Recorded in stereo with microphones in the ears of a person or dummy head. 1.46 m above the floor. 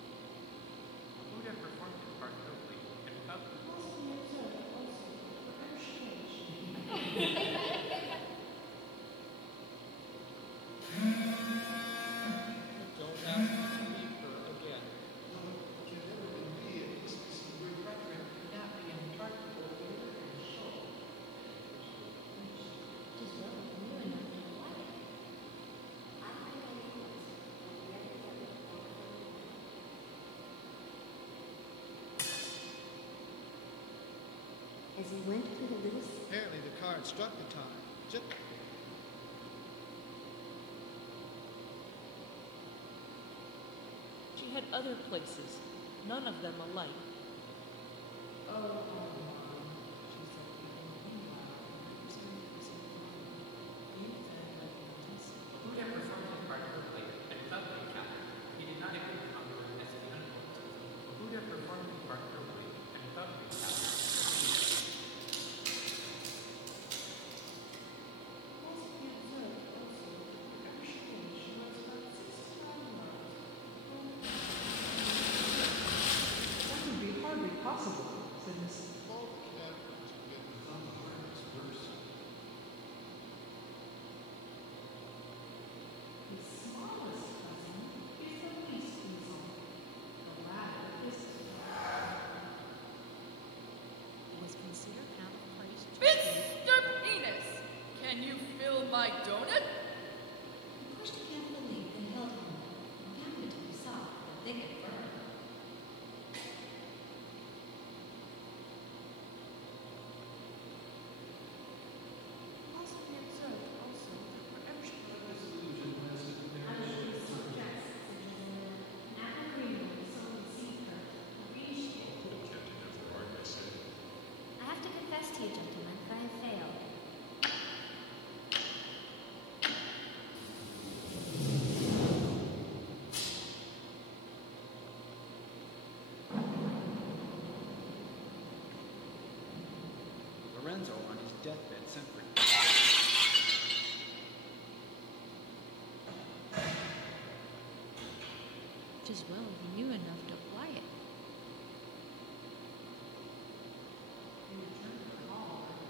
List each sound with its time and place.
1.2 s a man speaking: 10° left (ahead or behind), 1.7 m
3.5 s a woman speaking: 50° right (ahead or behind), 2 m
6.5 s laughter: 5° left (ahead or behind), 1.2 m
10.8 s a phone buzzing: 50° left (ahead or behind), 6 m
12.8 s a woman speaking: 30° left (ahead or behind), 1.4 m
15.3 s a man speaking: 45° left (ahead or behind), 3.5 m
17.8 s a woman speaking: centre (ahead or behind), 3.5 m
19.5 s a man speaking: 25° right (ahead or behind), 2.5 m
23.2 s a woman speaking: 20° right (ahead or behind), 2 m
26.2 s a woman speaking: 10° left (ahead or behind), 4.5 m
32.2 s dishes clattering: 10° left (ahead or behind), 0.6 m
35.0 s a woman speaking: 60° left (ahead or behind), 0.8 m
36.3 s a man speaking: 50° left (ahead or behind), 0.6 m
38.3 s tapping: 60° left (ahead or behind), 1.1 m
44.4 s a woman speaking: 15° left (ahead or behind), 0.7 m
48.5 s a woman speaking: 45° left (ahead or behind), 1.5 m
51.0 s a woman speaking: 80° left, 1.8 m
55.5 s a man speaking: 75° right (ahead or behind), 3 m
61.0 s a man speaking: 20° left (ahead or behind), 1.9 m
63.5 s a running tap: 30° right (ahead or behind), 0.8 m
64.9 s a crack: 40° right (ahead or behind), 3.5 m
68.5 s a woman speaking: 45° left (ahead or behind), 2 m
74.2 s breathing: 40° left (ahead or behind), 1.4 m
76.7 s a woman speaking: 15° right (ahead or behind), 1.2 m
78.9 s a man speaking: 30° left (ahead or behind), 1.9 m
80.5 s a man speaking: 40° left (ahead or behind), 4 m
86.3 s a woman speaking: 85° left, 1.5 m
91.3 s a cat meowing: 70° left (ahead or behind), 4 m
94.3 s a woman speaking: 75° right (ahead or behind), 1.0 m
96.0 s a shout: 60° right (ahead or behind), 1.1 m
100.8 s a woman speaking: 25° left (ahead or behind), 3 m
106.3 s a snare drum: 80° right, 5 m
112.6 s a woman speaking: 65° right (ahead or behind), 1.5 m
115.0 s a man speaking: 60° right (ahead or behind), 3.5 m
116.7 s a woman speaking: 65° left (ahead or behind), 1.8 m
121.9 s a man speaking: 85° left, 2.5 m
124.6 s a woman speaking: 80° left, 1.5 m
127.4 s ticking: 45° left (ahead or behind), 1.1 m
130.3 s tape being pulled: 60° left (ahead or behind), 2.5 m
136.3 s a door slam: 15° right (ahead or behind), 1.6 m
140.4 s a man speaking: 10° left (ahead or behind), 1.2 m
142.4 s breaking glass: 5° right (ahead or behind), 0.8 m
146.1 s a cupboard door: 55° right (ahead or behind), 2 m
149.1 s a woman speaking: 70° right (ahead or behind), 0.6 m
154.5 s a woman speaking: 45° right (ahead or behind), 1.5 m